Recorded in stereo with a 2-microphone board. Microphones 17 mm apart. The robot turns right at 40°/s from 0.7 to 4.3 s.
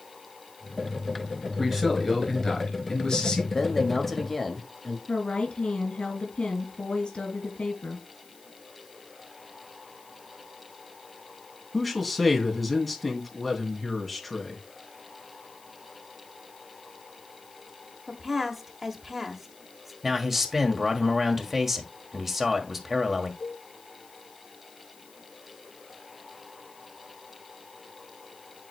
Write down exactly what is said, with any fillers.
Bricelio and died, and was seated. Then they mounted again, and her right hand held the pen poised over the paper. Who shall say that his instinct led him here astray? The past as past. Now his spin brought him around to face it, and he saw it was paralleling.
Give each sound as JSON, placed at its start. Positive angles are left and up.
{"t": 1.6, "sound": "a man speaking", "azimuth_deg": 5, "distance_m": 4.0}
{"t": 3.5, "sound": "a man speaking", "azimuth_deg": 145, "distance_m": 1.4}
{"t": 5.1, "sound": "a woman speaking", "side_deg": 65, "distance_m": 3.0}
{"t": 11.7, "sound": "a man speaking", "side_deg": -5, "distance_m": 2.5}
{"t": 18.1, "sound": "a woman speaking", "side_deg": -20, "distance_m": 1.3}
{"t": 20.0, "sound": "a man speaking", "side_deg": -20, "distance_m": 1.6}
{"t": 23.4, "sound": "a cowbell", "side_deg": 75, "distance_m": 4.5}